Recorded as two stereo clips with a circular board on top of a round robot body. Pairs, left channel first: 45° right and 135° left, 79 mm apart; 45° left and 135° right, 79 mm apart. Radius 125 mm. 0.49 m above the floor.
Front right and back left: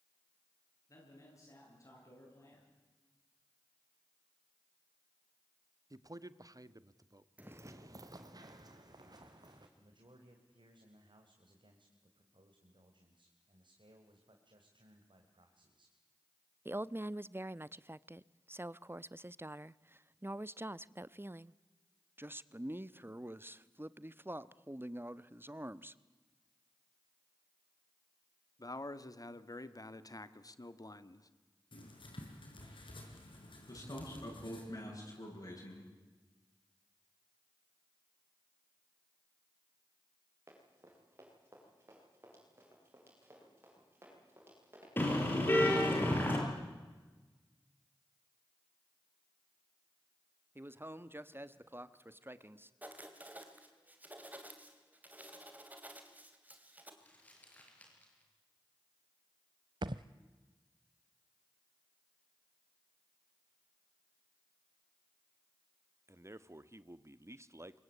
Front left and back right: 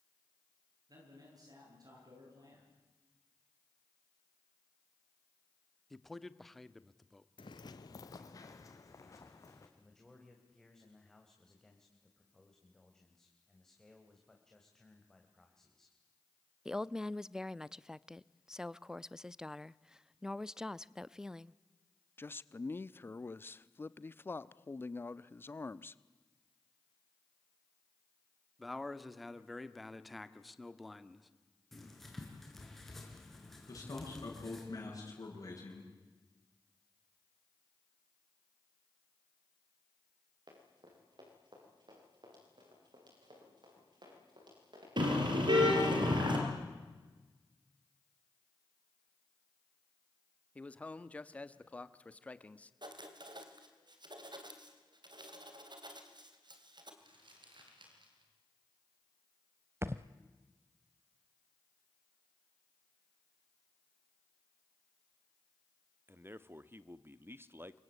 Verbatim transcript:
None of the men sat and talked over a plan. He pointed behind him at the boat. The majority of peers in the House was against the proposed indulgence, and the scale was but just turned by the proxies. The old man was very much affected, so of course was his daughter, nor was Joss without feeling. Just beneath her was Flippity-Flop holding out his arms. Bowers has had a very bad attack of snow blindness. The stumps of both masts were blazing. He was home just as the clocks were striking. And therefore he will be least likely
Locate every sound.
0.9 s a man speaking: 95° right, 9.5 m
5.9 s a man speaking: 130° left, 1.2 m
7.4 s footsteps: 60° left, 0.6 m; by 9.7 s 95° left, 3.5 m
9.8 s a man speaking: 130° left, 3 m
16.6 s a woman speaking: 150° left, 0.7 m
22.2 s a man speaking: 90° left, 1.0 m
28.6 s a man speaking: 45° right, 1.6 m
31.7 s writing: 40° right, 5 m
33.7 s a man speaking: 5° right, 8.5 m
40.5 s running footsteps: 165° right, 8 m; by 44.9 s 160° right, 13.5 m
45.0 s a car horn: 110° right, 5.5 m
50.5 s a man speaking: 100° left, 1.4 m
52.8 s writing: 155° right, 3 m
57.0 s crumpling: 115° right, 5.5 m
59.8 s a thud: 165° left, 0.6 m
66.1 s a man speaking: 175° left, 1.2 m